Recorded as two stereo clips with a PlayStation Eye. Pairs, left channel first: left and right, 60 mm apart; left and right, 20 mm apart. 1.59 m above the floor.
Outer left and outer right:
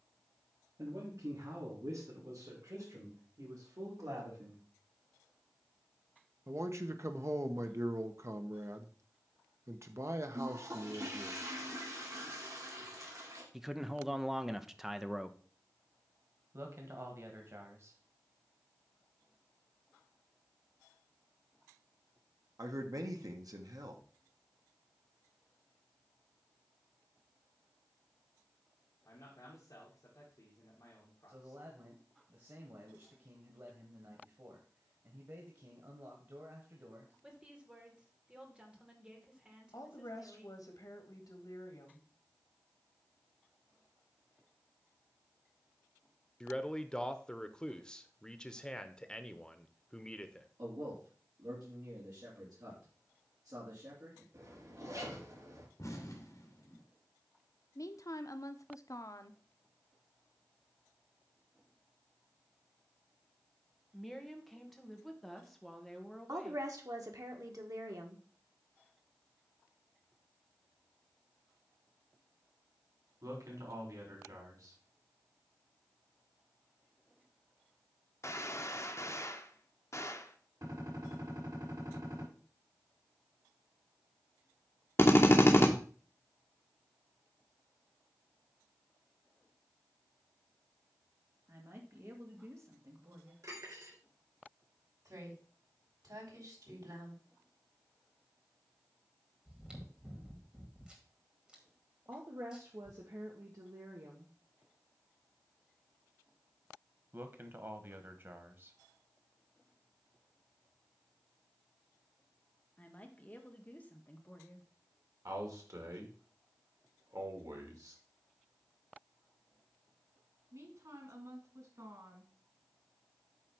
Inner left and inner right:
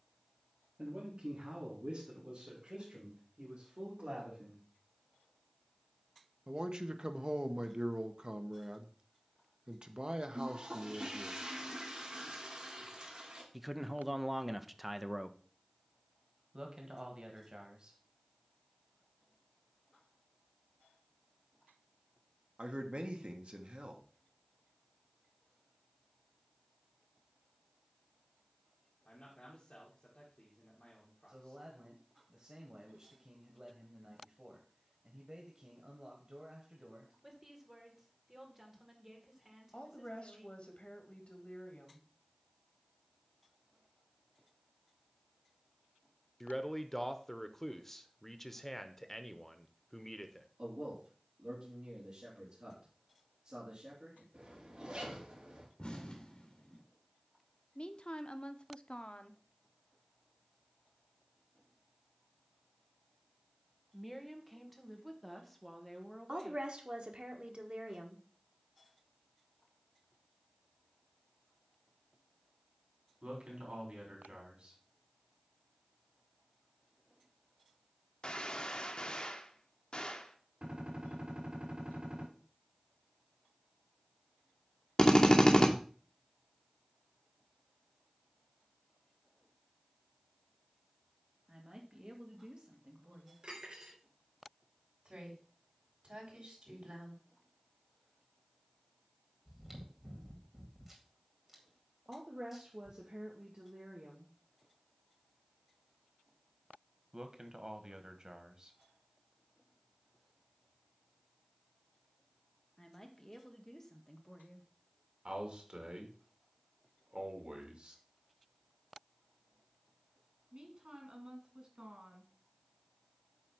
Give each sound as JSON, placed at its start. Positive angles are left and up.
{"t": 0.8, "sound": "a man speaking", "side_deg": -60, "distance_m": 3.5}
{"t": 6.5, "sound": "a man speaking", "side_deg": -50, "distance_m": 0.9}
{"t": 10.3, "sound": "a toilet flushing", "side_deg": -65, "distance_m": 2.0}
{"t": 13.5, "sound": "a man speaking", "side_deg": -5, "distance_m": 0.6}
{"t": 16.5, "sound": "a man speaking", "side_deg": -50, "distance_m": 1.4}
{"t": 22.6, "sound": "a man speaking", "side_deg": -75, "distance_m": 1.2}
{"t": 29.1, "sound": "a man speaking", "side_deg": 65, "distance_m": 2.0}
{"t": 31.3, "sound": "a man speaking", "side_deg": -55, "distance_m": 1.5}
{"t": 37.2, "sound": "a woman speaking", "side_deg": -15, "distance_m": 2.0}
{"t": 39.7, "sound": "a woman speaking", "side_deg": 75, "distance_m": 2.0}
{"t": 46.4, "sound": "a man speaking", "side_deg": 10, "distance_m": 0.6}
{"t": 50.6, "sound": "a man speaking", "side_deg": -70, "distance_m": 2.5}
{"t": 54.3, "sound": "a zipper", "side_deg": -65, "distance_m": 4.0}
{"t": 55.8, "sound": "an explosion", "side_deg": 55, "distance_m": 1.9}
{"t": 57.8, "sound": "a woman speaking", "side_deg": 65, "distance_m": 0.7}
{"t": 63.9, "sound": "a woman speaking", "side_deg": 5, "distance_m": 1.3}
{"t": 66.3, "sound": "a woman speaking", "side_deg": -70, "distance_m": 1.4}
{"t": 73.2, "sound": "a man speaking", "side_deg": -70, "distance_m": 4.0}
{"t": 78.2, "sound": "a gunshot", "side_deg": 50, "distance_m": 0.8}
{"t": 80.6, "sound": "a gunshot", "side_deg": -85, "distance_m": 4.5}
{"t": 85.0, "sound": "a drill", "side_deg": 40, "distance_m": 0.9}
{"t": 91.5, "sound": "a woman speaking", "side_deg": -50, "distance_m": 1.9}
{"t": 93.4, "sound": "cutlery clinking", "side_deg": -65, "distance_m": 4.0}
{"t": 95.0, "sound": "a woman speaking", "side_deg": -80, "distance_m": 5.0}
{"t": 99.5, "sound": "chewing", "side_deg": -15, "distance_m": 2.0}
{"t": 102.1, "sound": "a woman speaking", "side_deg": -65, "distance_m": 1.1}
{"t": 107.1, "sound": "a man speaking", "side_deg": -40, "distance_m": 1.2}
{"t": 112.8, "sound": "a woman speaking", "side_deg": 25, "distance_m": 1.3}
{"t": 115.2, "sound": "a man speaking", "side_deg": -70, "distance_m": 2.0}
{"t": 120.5, "sound": "a woman speaking", "side_deg": -60, "distance_m": 2.5}